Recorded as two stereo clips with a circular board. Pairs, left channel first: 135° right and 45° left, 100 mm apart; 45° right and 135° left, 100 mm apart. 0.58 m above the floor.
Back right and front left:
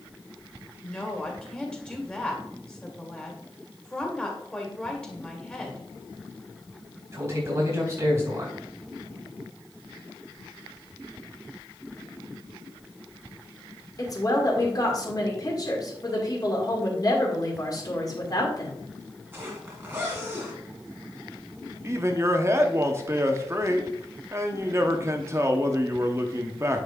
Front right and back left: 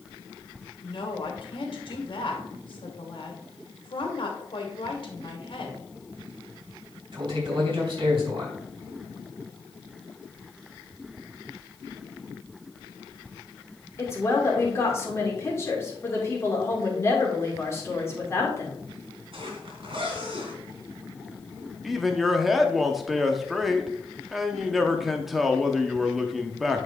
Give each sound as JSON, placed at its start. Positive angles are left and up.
{"t": 0.8, "sound": "a woman speaking", "azimuth_deg": -55, "distance_m": 1.6}
{"t": 7.1, "sound": "a man speaking", "azimuth_deg": 105, "distance_m": 3.5}
{"t": 14.0, "sound": "a woman speaking", "azimuth_deg": -100, "distance_m": 1.9}
{"t": 19.3, "sound": "a zipper", "azimuth_deg": 110, "distance_m": 2.0}
{"t": 21.8, "sound": "a man speaking", "azimuth_deg": 45, "distance_m": 0.6}